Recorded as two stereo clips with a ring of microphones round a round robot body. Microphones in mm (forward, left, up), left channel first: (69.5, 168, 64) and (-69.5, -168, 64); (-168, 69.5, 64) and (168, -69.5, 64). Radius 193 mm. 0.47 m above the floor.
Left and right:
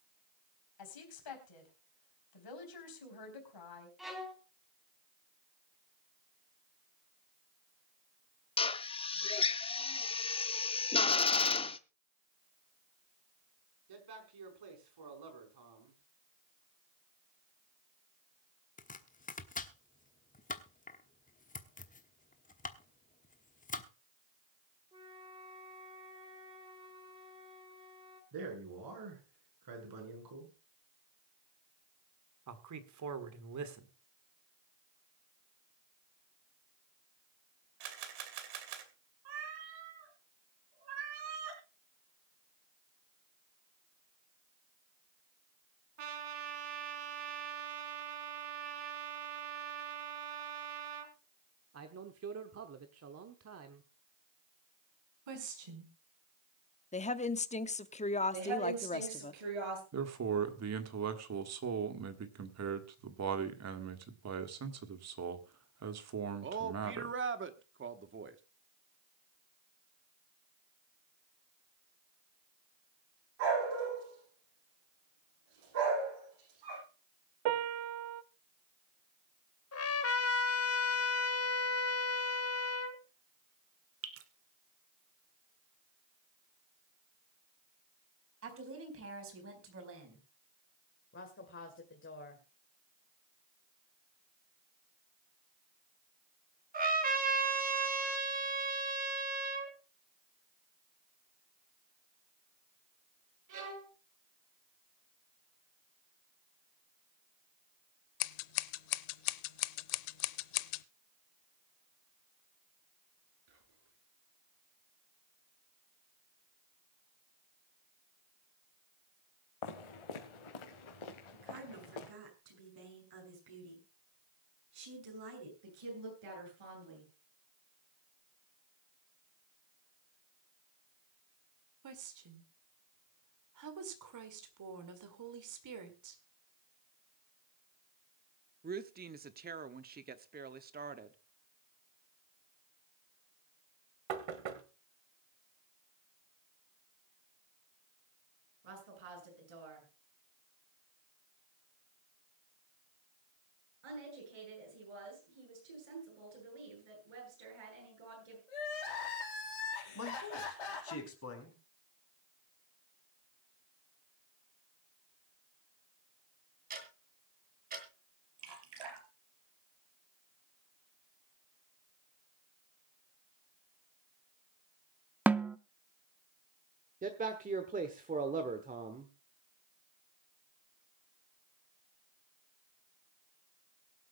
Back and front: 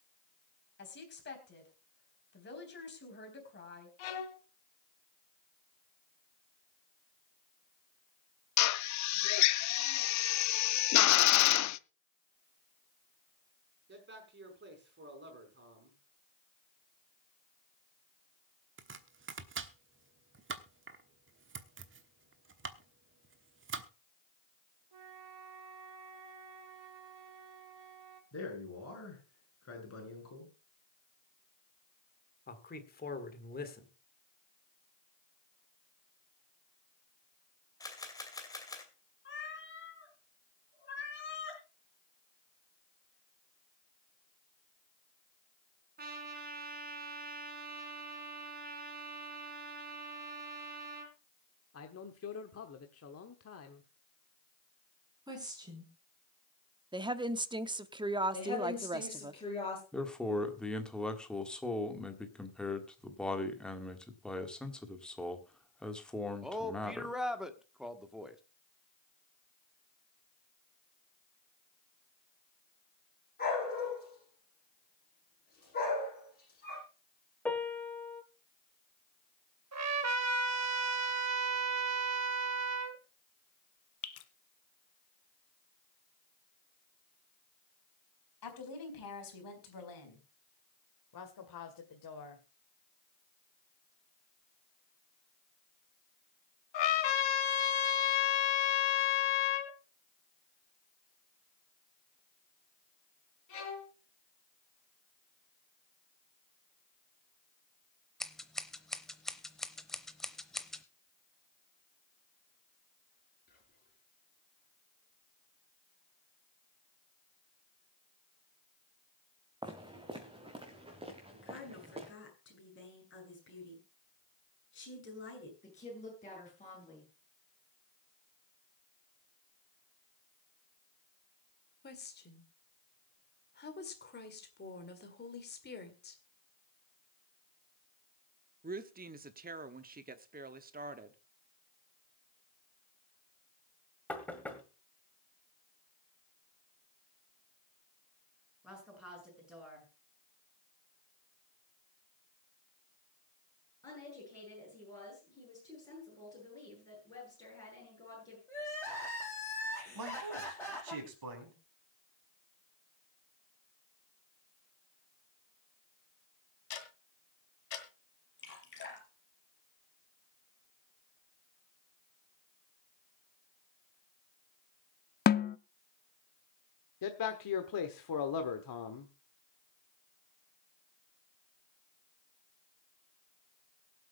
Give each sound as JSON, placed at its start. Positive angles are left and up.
{"t": 0.8, "sound": "a woman speaking", "azimuth_deg": 95, "distance_m": 4.0}
{"t": 4.0, "sound": "a violin", "azimuth_deg": 160, "distance_m": 1.7}
{"t": 8.6, "sound": "a drill", "azimuth_deg": 140, "distance_m": 0.5}
{"t": 13.9, "sound": "a man speaking", "azimuth_deg": -85, "distance_m": 5.0}
{"t": 18.8, "sound": "chopping", "azimuth_deg": 10, "distance_m": 1.2}
{"t": 24.9, "sound": "a flute", "azimuth_deg": -35, "distance_m": 1.7}
{"t": 28.3, "sound": "a man speaking", "azimuth_deg": -150, "distance_m": 6.5}
{"t": 32.5, "sound": "a man speaking", "azimuth_deg": -140, "distance_m": 1.8}
{"t": 37.8, "sound": "a camera shutter", "azimuth_deg": -120, "distance_m": 2.5}
{"t": 39.2, "sound": "a cat meowing", "azimuth_deg": -140, "distance_m": 3.0}
{"t": 46.0, "sound": "a trumpet", "azimuth_deg": -90, "distance_m": 2.5}
{"t": 51.7, "sound": "a man speaking", "azimuth_deg": -155, "distance_m": 1.1}
{"t": 55.3, "sound": "a woman speaking", "azimuth_deg": -100, "distance_m": 5.5}
{"t": 56.9, "sound": "a woman speaking", "azimuth_deg": 35, "distance_m": 0.8}
{"t": 58.3, "sound": "a woman speaking", "azimuth_deg": -125, "distance_m": 8.5}
{"t": 59.9, "sound": "a man speaking", "azimuth_deg": -115, "distance_m": 1.6}
{"t": 66.4, "sound": "a man speaking", "azimuth_deg": -110, "distance_m": 1.3}
{"t": 73.4, "sound": "a dog barking", "azimuth_deg": -135, "distance_m": 10.0}
{"t": 77.5, "sound": "a piano", "azimuth_deg": -115, "distance_m": 1.0}
{"t": 79.7, "sound": "a trumpet", "azimuth_deg": 20, "distance_m": 1.7}
{"t": 84.0, "sound": "dripping", "azimuth_deg": -170, "distance_m": 1.3}
{"t": 88.4, "sound": "a woman speaking", "azimuth_deg": -170, "distance_m": 4.5}
{"t": 91.1, "sound": "a woman speaking", "azimuth_deg": 125, "distance_m": 1.8}
{"t": 96.7, "sound": "a trumpet", "azimuth_deg": 180, "distance_m": 2.5}
{"t": 103.5, "sound": "a violin", "azimuth_deg": -155, "distance_m": 6.5}
{"t": 108.2, "sound": "scissors", "azimuth_deg": 70, "distance_m": 0.7}
{"t": 113.5, "sound": "whispering", "azimuth_deg": -135, "distance_m": 7.5}
{"t": 119.6, "sound": "footsteps", "azimuth_deg": 55, "distance_m": 1.8}
{"t": 121.3, "sound": "a woman speaking", "azimuth_deg": -140, "distance_m": 7.0}
{"t": 125.6, "sound": "a woman speaking", "azimuth_deg": -130, "distance_m": 9.0}
{"t": 131.8, "sound": "a woman speaking", "azimuth_deg": -140, "distance_m": 2.5}
{"t": 138.6, "sound": "a woman speaking", "azimuth_deg": -70, "distance_m": 1.0}
{"t": 144.1, "sound": "knocking", "azimuth_deg": -115, "distance_m": 1.7}
{"t": 148.6, "sound": "a woman speaking", "azimuth_deg": -110, "distance_m": 7.5}
{"t": 153.8, "sound": "a woman speaking", "azimuth_deg": -120, "distance_m": 9.5}
{"t": 158.5, "sound": "crying", "azimuth_deg": 75, "distance_m": 5.0}
{"t": 159.9, "sound": "a man speaking", "azimuth_deg": 15, "distance_m": 4.0}
{"t": 166.7, "sound": "ticking", "azimuth_deg": 180, "distance_m": 2.5}
{"t": 168.4, "sound": "dripping", "azimuth_deg": -140, "distance_m": 4.0}
{"t": 175.3, "sound": "a snare drum", "azimuth_deg": 165, "distance_m": 0.5}
{"t": 177.0, "sound": "a man speaking", "azimuth_deg": 180, "distance_m": 1.3}